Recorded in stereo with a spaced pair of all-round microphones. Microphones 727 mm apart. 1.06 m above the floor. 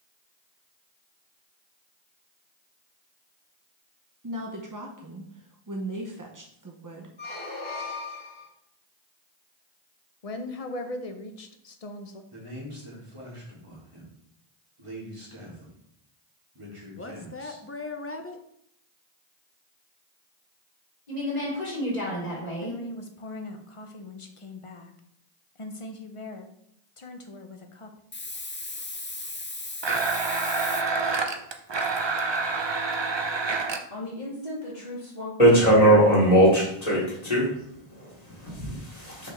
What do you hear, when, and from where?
4.2 s a woman speaking: 30° right (ahead or behind), 0.7 m
7.2 s a squeak: 40° left (ahead or behind), 1.3 m
10.2 s a woman speaking: 55° left (ahead or behind), 0.8 m
12.3 s a man speaking: 45° right (ahead or behind), 2.5 m
17.0 s a woman speaking: 20° left (ahead or behind), 0.6 m
21.1 s a woman speaking: 65° left (ahead or behind), 3 m
22.6 s a woman speaking: 45° left (ahead or behind), 0.9 m
28.1 s a hiss: 15° left (ahead or behind), 0.5 m
29.8 s a blender: 40° right (ahead or behind), 0.6 m
33.9 s a woman speaking: 75° left (ahead or behind), 2.5 m
35.4 s hammering: 60° left (ahead or behind), 2.0 m